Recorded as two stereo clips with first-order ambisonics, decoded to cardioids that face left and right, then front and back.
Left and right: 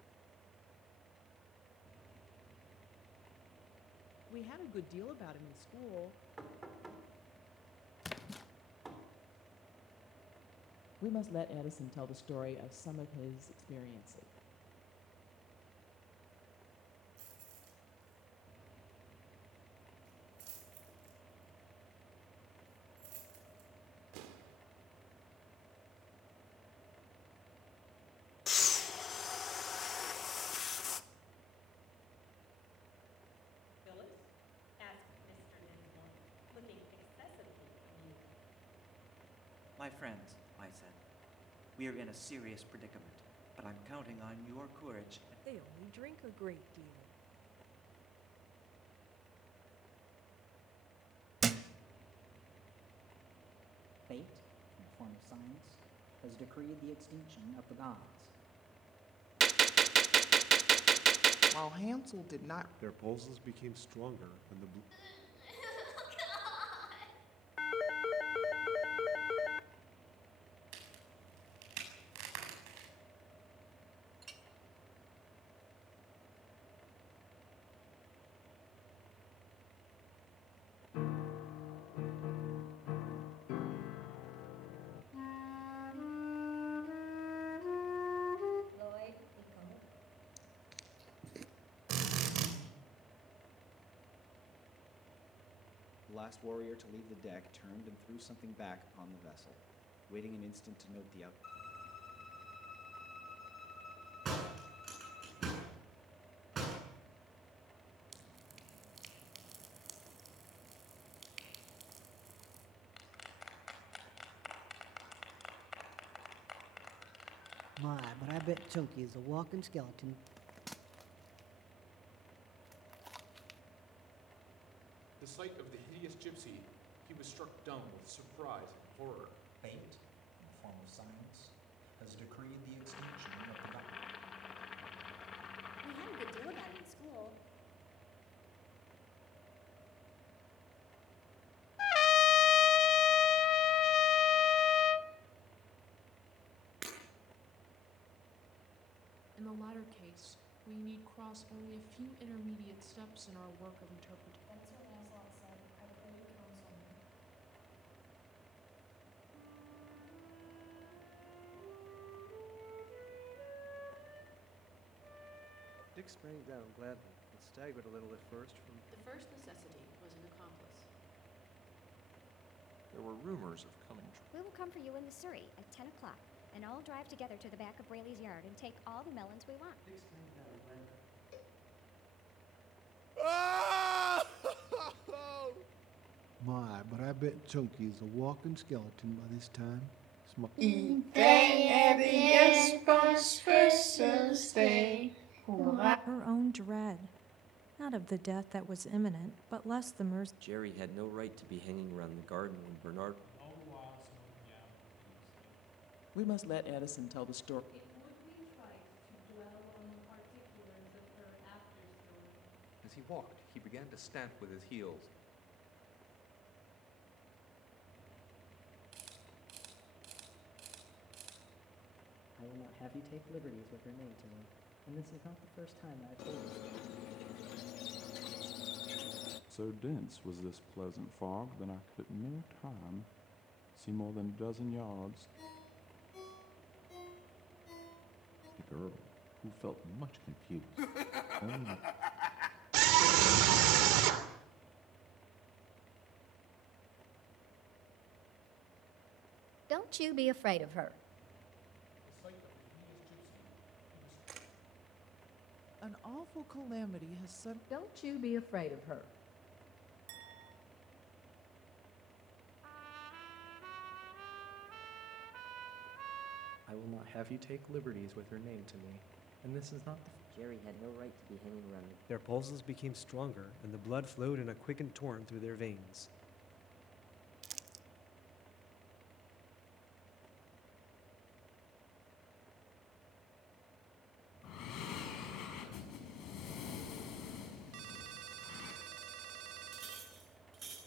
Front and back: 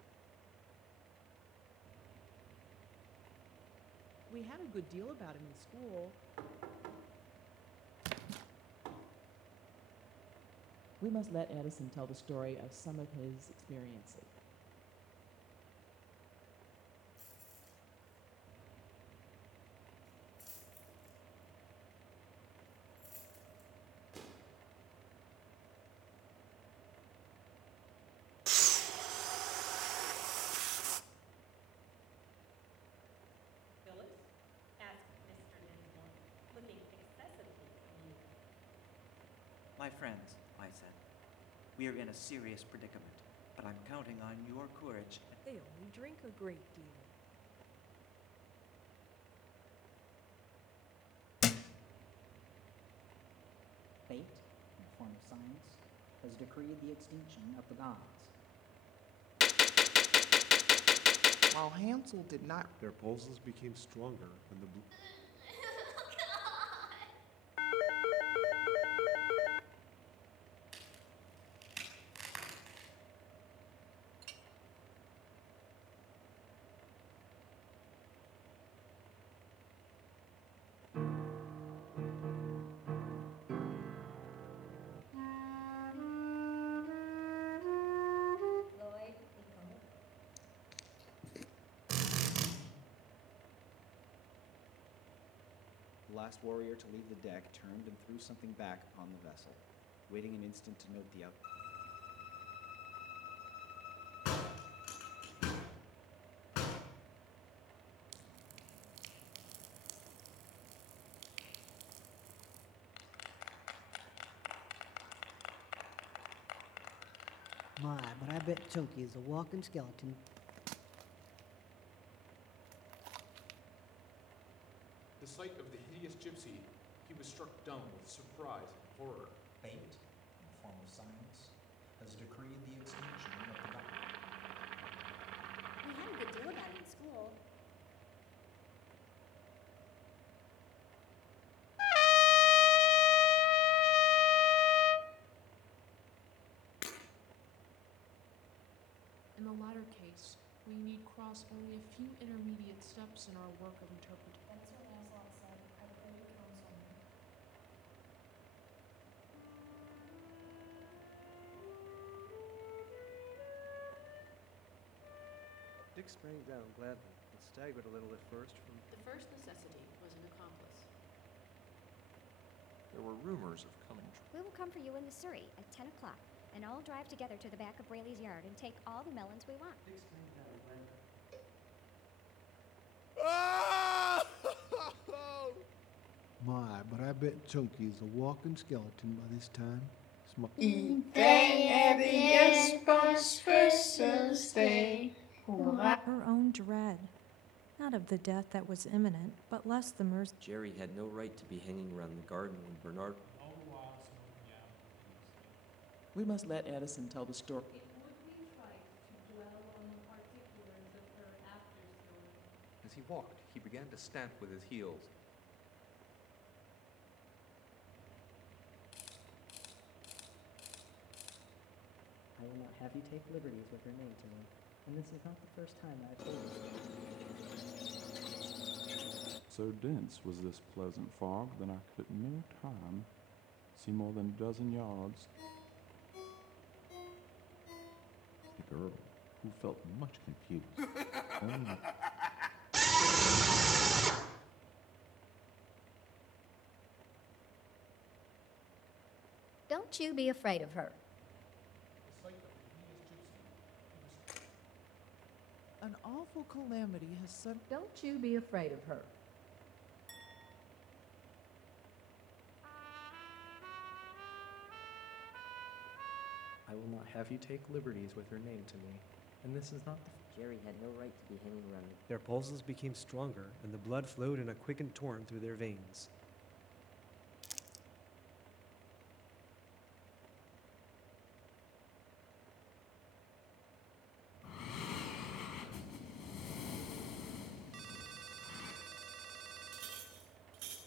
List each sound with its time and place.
4.3 s a woman speaking: 120° left, 0.8 m
6.4 s knocking: 175° right, 3.5 m
8.0 s a splash: 165° left, 0.7 m
11.0 s a woman speaking: 130° left, 0.9 m
17.2 s keys jangling: 85° right, 9 m
24.1 s an explosion: 110° right, 2 m
28.5 s breathing: 150° left, 1.1 m
33.9 s a woman speaking: 130° left, 6.5 m
39.8 s a man speaking: 5° right, 2 m
45.5 s a woman speaking: 110° right, 1.0 m
51.4 s a thud: 30° right, 1.1 m
54.1 s a man speaking: 150° right, 1.4 m
59.4 s a gunshot: 40° right, 1.0 m
61.5 s a woman speaking: 170° left, 1.2 m
62.8 s a man speaking: 135° right, 1.2 m
64.9 s crying: 160° left, 7.5 m
67.6 s a phone ringing: 20° left, 0.6 m
70.7 s a crack: 110° right, 8.5 m
74.2 s a clink: 165° right, 2.5 m
80.9 s a piano: 120° left, 0.8 m
85.1 s a flute: 150° left, 2 m
88.7 s a woman speaking: 85° right, 5.5 m
90.4 s footsteps: 35° left, 1.1 m; by 91.5 s 65° right, 1.2 m
91.9 s a drill: 135° right, 4 m
96.1 s a man speaking: 15° left, 1.7 m
101.4 s a violin: 20° left, 8 m
104.2 s a door slam: 20° right, 9 m
108.1 s dripping: 160° right, 3.5 m
113.0 s a clap: 15° left, 4 m
117.8 s a man speaking: 55° right, 0.7 m
120.3 s a bell: straight behind, 0.8 m
125.2 s a man speaking: 70° right, 3 m
129.6 s a man speaking: 95° right, 5.5 m
132.8 s boiling: 155° left, 1.9 m
135.8 s a woman speaking: 30° left, 3 m
141.8 s a trumpet: 40° left, 0.8 m
146.8 s breaking glass: 20° right, 9 m
149.4 s a woman speaking: 165° right, 2 m
154.5 s a woman speaking: 165° left, 8 m
159.3 s a flute: 25° right, 5 m
165.9 s a man speaking: 155° right, 1.1 m
168.9 s a woman speaking: straight ahead, 4 m
172.9 s a man speaking: 155° right, 1.3 m
174.3 s a woman speaking: 55° left, 1.0 m
179.8 s a man speaking: 175° right, 10 m
181.3 s a cowbell: 115° left, 3 m
183.2 s crying: 40° right, 0.7 m
186.4 s a man speaking: 40° right, 0.6 m
190.6 s singing: 50° right, 0.8 m
196.1 s a woman speaking: 165° right, 0.6 m
200.4 s a man speaking: 105° right, 1.4 m
203.2 s a man speaking: 150° left, 6.5 m
206.2 s a woman speaking: 90° left, 1.3 m
207.7 s a woman speaking: 30° left, 9.5 m
212.8 s a man speaking: 55° left, 1.9 m
218.9 s a camera shutter: 40° right, 5.5 m
222.4 s a man speaking: 15° left, 1.3 m
226.2 s a squeak: 60° left, 1.0 m
229.5 s a man speaking: 165° left, 0.5 m
235.4 s a ringtone: 20° left, 8 m
238.6 s a man speaking: straight ahead, 1.0 m
240.8 s laughter: 70° left, 2.5 m
242.7 s a scream: 105° right, 3.5 m
249.7 s a woman speaking: 70° right, 0.7 m
252.1 s a man speaking: 125° left, 6 m
254.3 s a camera shutter: 35° right, 2.5 m
255.8 s a woman speaking: 5° right, 0.6 m
257.7 s a woman speaking: 145° left, 1.0 m
260.1 s a clink: 100° right, 4 m
262.6 s a trumpet: 135° right, 2 m
266.7 s a man speaking: 40° right, 1.6 m
270.3 s a man speaking: 30° right, 1.2 m
272.1 s a man speaking: 95° left, 0.7 m
277.4 s crumpling: 90° right, 0.5 m
284.4 s breathing: 45° left, 5 m
287.7 s a ringtone: 125° right, 3.5 m
289.7 s a clink: 160° right, 9.5 m